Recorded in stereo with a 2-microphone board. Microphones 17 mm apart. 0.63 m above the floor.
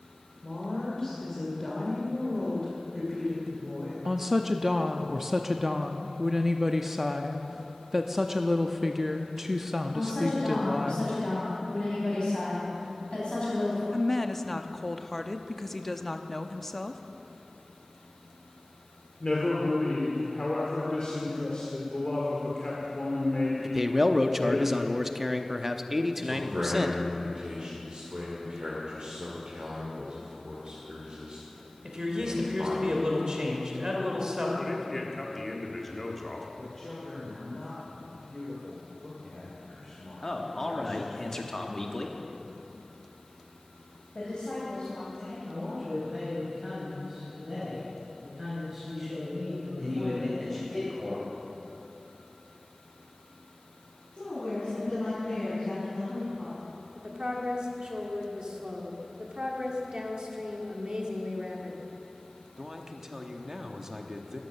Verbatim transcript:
Mars is a dying world, repeated the boy. On such a dawn, or such a dawn, would anybody sigh that such a little figure, too sound to sleep, did lie? On such a dawn, would anybody sigh that such a little... A man is not cold-hearted because he does not know himself. Never believe, however disinterested, the love of a kept woman may be. A railroad chart is on ores carrying perhaps eighty to ninety percent. If your yeast appears to be a little changed, add a little salt. If you cut the end of his nose off. The children are not beautiful to look at. Oh, all right, answered Tom weakly. The disciples want to I want to repay with kindness today, the kindness you showed me. Did you admit that you did quarrel? Some words have been like bears after the honeypot. The progress shoreward was slow. The progress downstream amazingly rapid. Though I can tell you now as I did then.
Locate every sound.
0.4 s a woman speaking: 25° left (ahead or behind), 2.5 m
4.0 s a woman speaking: 20° right (ahead or behind), 0.6 m
9.9 s a woman speaking: 70° left (ahead or behind), 4 m
13.9 s a woman speaking: 20° left (ahead or behind), 0.6 m
19.2 s a man speaking: 60° left (ahead or behind), 1.8 m
23.6 s a man speaking: 15° right (ahead or behind), 0.7 m
26.2 s a man speaking: 50° right (ahead or behind), 2 m
31.8 s a man speaking: 40° right (ahead or behind), 2.5 m
34.6 s a man speaking: 10° left (ahead or behind), 1.6 m
36.6 s a man speaking: 10° left (ahead or behind), 2 m
40.2 s a man speaking: 30° left (ahead or behind), 1.3 m
44.1 s a woman speaking: 80° left, 3 m
45.5 s a man speaking: 35° right (ahead or behind), 4.5 m
49.8 s a man speaking: 30° left (ahead or behind), 3 m
54.1 s a woman speaking: 65° left (ahead or behind), 4.5 m
57.0 s a woman speaking: 55° right (ahead or behind), 1.8 m
62.6 s a man speaking: 30° right (ahead or behind), 1.0 m